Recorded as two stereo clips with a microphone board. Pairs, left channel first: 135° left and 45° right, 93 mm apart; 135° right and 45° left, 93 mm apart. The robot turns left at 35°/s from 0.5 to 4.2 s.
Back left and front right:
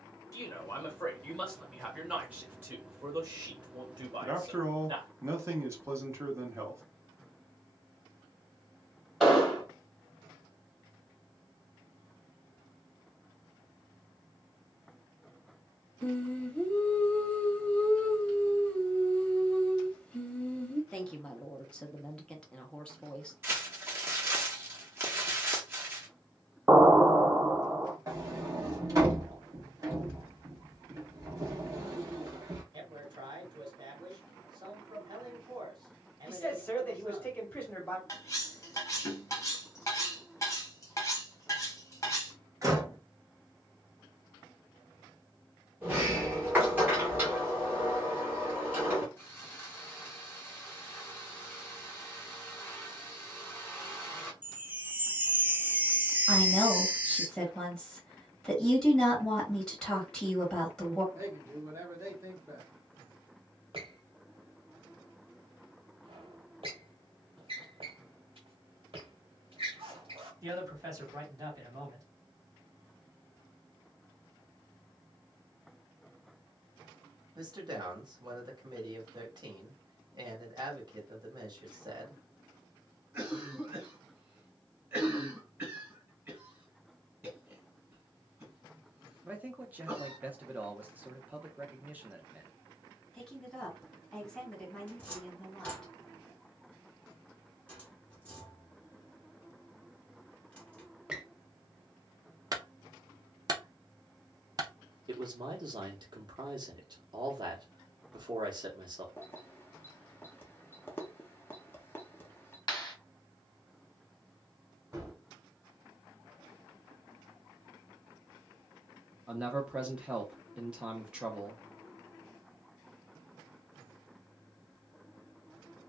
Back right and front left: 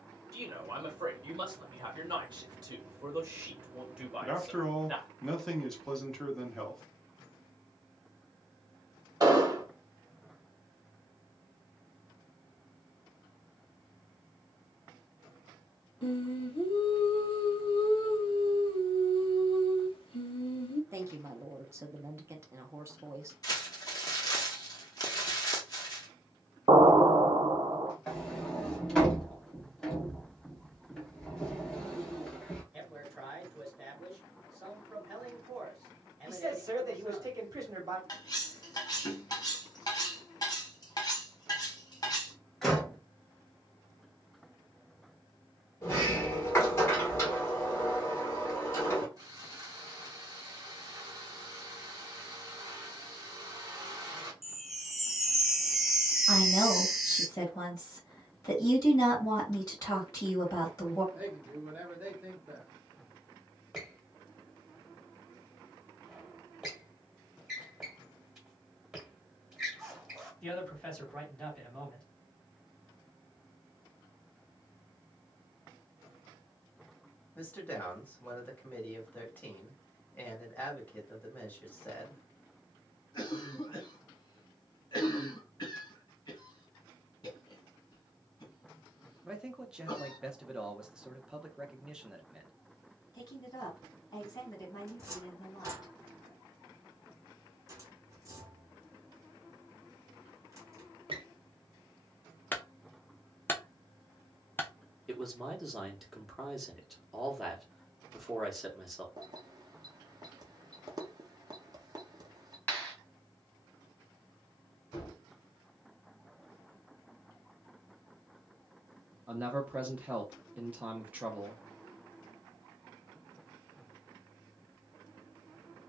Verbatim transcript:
Do you know, I'm afraid you must let me have your night shift too, for the sheet won't do by itself. After all, now, nothing is pleasanter than health. Thank you, my lord, said the mendicant in a hoarse voice. Kepler tried to establish some propelling force. He says, sir, that he was taken prisoner by... I know, she said once, that you do not want me to talk to you about the war. They can do whatever they think best. The other professor brightened up in a moment. Mister Downs, one of the committee of thirteen, and an advocate of the measures, said, But I think what Jack liked best of it all was the sort of public recognition that it meant. Taking it up, I examined it minutely in her light. It was my design to comprise in it all that before I set myself. A never-present help in time of trouble.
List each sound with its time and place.
0.3 s a man speaking: 90° left, 1.3 m; by 5.1 s 40° right, 1.3 m
4.2 s a man speaking: 55° right, 0.9 m
9.2 s an explosion: 50° left, 1.4 m
16.0 s singing: 150° right, 0.6 m
20.9 s a woman speaking: 65° left, 0.7 m
23.4 s crumpling: 105° right, 1.0 m
26.7 s an explosion: 20° left, 0.6 m
28.1 s a sliding door: 55° right, 1.1 m
32.7 s a man speaking: 45° right, 1.5 m
36.2 s a man speaking: 70° left, 1.4 m
38.1 s cutlery clinking: 175° right, 1.0 m
42.6 s a door slam: 50° right, 0.9 m
45.8 s a sliding door: 105° right, 1.4 m
49.2 s sawing: 75° left, 1.4 m
54.4 s a chime: 35° right, 0.6 m
56.3 s a woman speaking: 145° right, 1.4 m
61.1 s a man speaking: 15° right, 1.0 m
63.7 s a squeak: 40° right, 1.2 m
70.4 s a man speaking: 60° right, 1.6 m
77.3 s a man speaking: 70° right, 1.2 m
83.1 s a cough: 110° right, 1.5 m
89.2 s a man speaking: 20° right, 0.6 m
93.1 s a woman speaking: 145° right, 1.3 m
94.9 s a cupboard door: 70° left, 1.1 m
101.1 s a squeak: 35° left, 0.6 m
102.5 s a clunk: 75° right, 0.5 m
105.1 s a man speaking: 45° right, 1.0 m
109.2 s keys jangling: 75° left, 0.7 m
112.7 s a clap: 155° left, 1.5 m
114.9 s a gunshot: 105° right, 1.3 m
119.3 s a man speaking: 15° left, 0.6 m